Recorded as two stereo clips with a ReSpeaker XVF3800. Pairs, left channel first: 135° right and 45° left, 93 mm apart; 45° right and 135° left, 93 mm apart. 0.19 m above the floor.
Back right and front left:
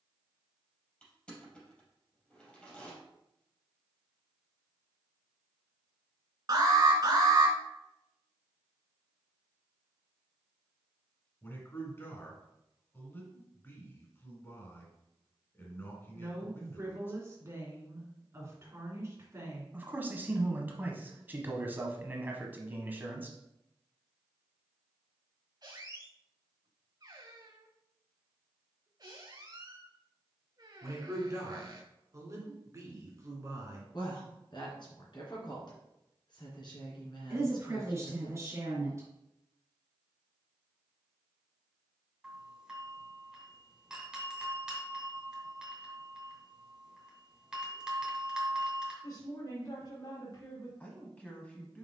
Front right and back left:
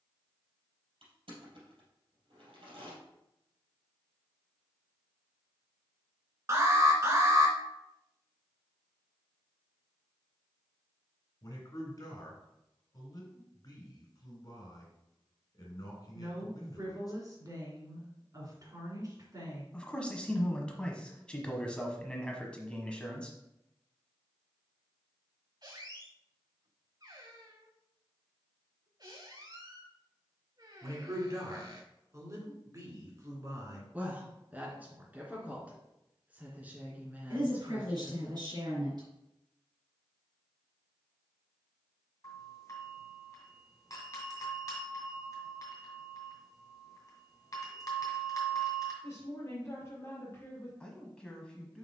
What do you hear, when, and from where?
1.0 s crushing: 145° left, 3.5 m
6.5 s an alarm: 85° left, 1.7 m
11.4 s a man speaking: 80° right, 2.5 m
16.1 s a woman speaking: 100° left, 2.5 m
19.7 s a man speaking: 15° left, 1.0 m
25.6 s a squeak: 90° left, 1.4 m
30.8 s a man speaking: 90° left, 2.5 m
33.9 s a woman speaking: 155° right, 2.5 m
37.3 s a woman speaking: 100° left, 3 m
42.2 s a doorbell: 35° right, 2.5 m
49.0 s a woman speaking: 95° right, 2.5 m
50.8 s a woman speaking: 100° right, 1.1 m